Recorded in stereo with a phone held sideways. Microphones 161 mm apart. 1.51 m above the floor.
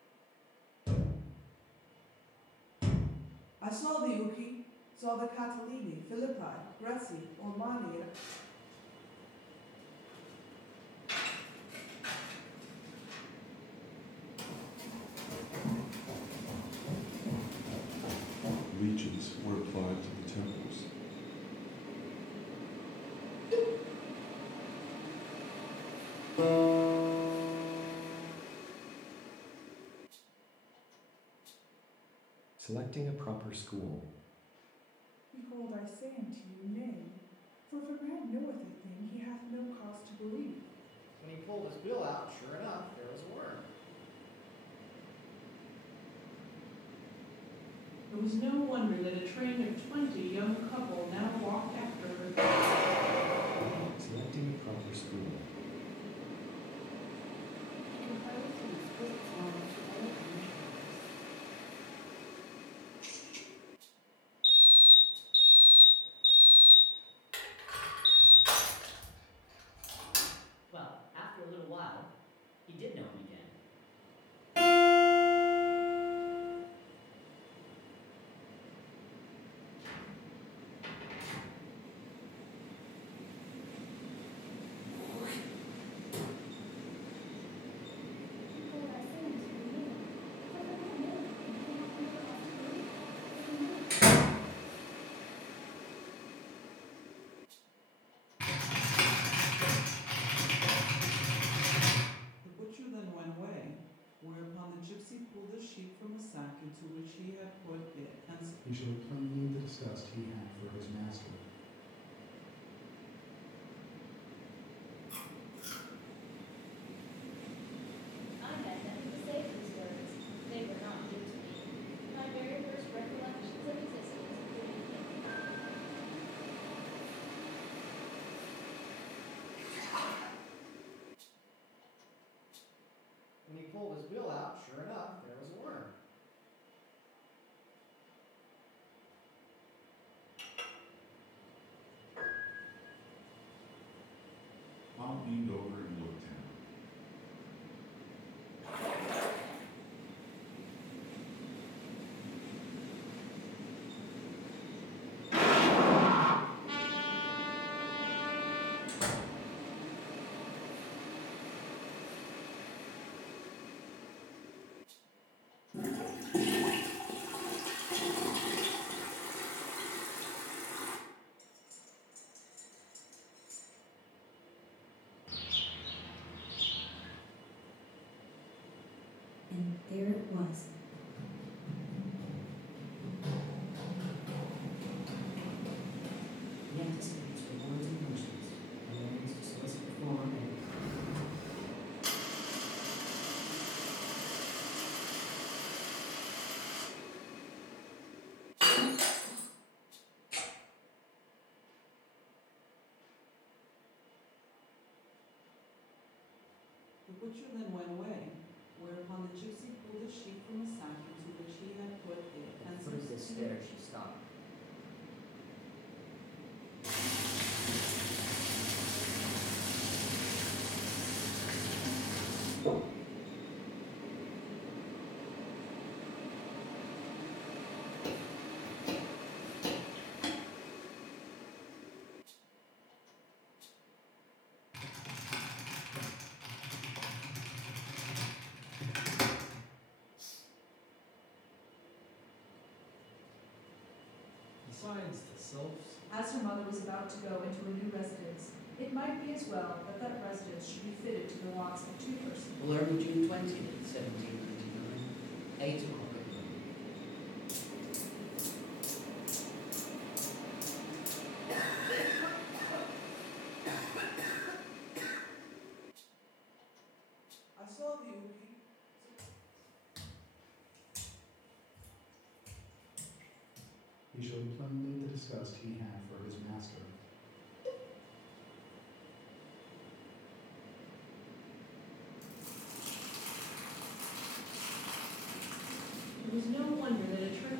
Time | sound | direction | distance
0.9 | a thud | 30° right (ahead or behind) | 1.4 m
3.6 | a woman speaking | 60° left (ahead or behind) | 0.9 m
8.1 | dishes clattering | 30° left (ahead or behind) | 2 m
14.4 | running footsteps | 35° left (ahead or behind) | 1.8 m
18.7 | a man speaking | 50° left (ahead or behind) | 0.5 m
23.5 | a cowbell | 70° right (ahead or behind) | 2.5 m
26.4 | a guitar | 55° left (ahead or behind) | 1.0 m
32.6 | a man speaking | 10° right (ahead or behind) | 0.6 m
35.3 | a woman speaking | 55° left (ahead or behind) | 0.8 m
41.2 | a man speaking | 55° left (ahead or behind) | 0.7 m
48.1 | a woman speaking | 35° right (ahead or behind) | 1.4 m
52.4 | a drill | 65° right (ahead or behind) | 0.9 m
54.0 | a man speaking | 75° right (ahead or behind) | 0.6 m
57.9 | a woman speaking | centre (ahead or behind) | 0.9 m
63.0 | a camera shutter | 10° left (ahead or behind) | 1.4 m
64.4 | a fire alarm | 25° right (ahead or behind) | 1.5 m
67.3 | crushing | 5° right (ahead or behind) | 1.3 m
70.7 | a man speaking | 45° left (ahead or behind) | 1.2 m
74.6 | a guitar | 50° right (ahead or behind) | 2 m
79.8 | a cupboard door | 40° left (ahead or behind) | 1.6 m
84.9 | throat clearing | 35° left (ahead or behind) | 1.4 m
88.6 | a woman speaking | 45° right (ahead or behind) | 1.3 m
93.9 | a door slam | 75° right (ahead or behind) | 1.1 m
98.4 | typing on a keyboard | 10° left (ahead or behind) | 1.0 m
102.4 | a woman speaking | 60° right (ahead or behind) | 0.9 m
108.6 | a man speaking | 80° right | 1.6 m
115.1 | chewing | 50° right (ahead or behind) | 2 m
118.4 | a woman speaking | 65° right (ahead or behind) | 2 m
125.2 | a piano | 35° left (ahead or behind) | 0.7 m
129.6 | a splash | 80° left | 1.3 m
133.5 | a man speaking | 55° left (ahead or behind) | 0.7 m
140.4 | a clink | 45° left (ahead or behind) | 0.6 m
142.2 | a piano | 50° right (ahead or behind) | 1.7 m
145.0 | a man speaking | 45° right (ahead or behind) | 1.9 m
148.6 | a splash | 5° left (ahead or behind) | 0.8 m
155.3 | an explosion | 50° right (ahead or behind) | 2 m
156.7 | a trumpet | 30° right (ahead or behind) | 0.6 m
158.9 | a door slam | 30° left (ahead or behind) | 0.8 m
165.7 | a toilet flushing | 15° left (ahead or behind) | 0.5 m
171.4 | cutlery clinking | 70° left (ahead or behind) | 1.9 m
175.3 | a bird | 15° left (ahead or behind) | 0.5 m
179.5 | a woman speaking | 65° right (ahead or behind) | 1.3 m
180.9 | running footsteps | 30° left (ahead or behind) | 1.7 m
186.7 | a man speaking | 45° right (ahead or behind) | 1.3 m
190.6 | a drawer | 35° right (ahead or behind) | 1.5 m
192.0 | a dropped coin | 5° left (ahead or behind) | 2 m
198.6 | breaking glass | 35° right (ahead or behind) | 0.7 m
200.3 | tearing paper | 65° left (ahead or behind) | 0.6 m
207.1 | a woman speaking | 30° right (ahead or behind) | 1.2 m
212.6 | a man speaking | 25° right (ahead or behind) | 0.6 m
216.8 | boiling | 5° left (ahead or behind) | 1.1 m
222.7 | knocking | 75° right (ahead or behind) | 0.8 m
228.0 | ticking | 20° left (ahead or behind) | 0.9 m
234.7 | typing on a keyboard | centre (ahead or behind) | 0.8 m
240.2 | a hiss | 25° left (ahead or behind) | 1.1 m
244.6 | a man speaking | 30° right (ahead or behind) | 1.7 m
246.1 | a woman speaking | 20° left (ahead or behind) | 2 m
252.6 | a man speaking | 60° left (ahead or behind) | 0.8 m
257.5 | dripping | 60° left (ahead or behind) | 1.5 m
261.5 | a cough | 60° right (ahead or behind) | 0.6 m
267.6 | a woman speaking | 15° left (ahead or behind) | 2 m
269.2 | footsteps | 15° left (ahead or behind) | 1.6 m
274.1 | a man speaking | 50° right (ahead or behind) | 1.2 m
277.6 | a cowbell | 45° left (ahead or behind) | 0.7 m
282.2 | crumpling | 25° right (ahead or behind) | 2 m
286.2 | a woman speaking | 30° right (ahead or behind) | 1.4 m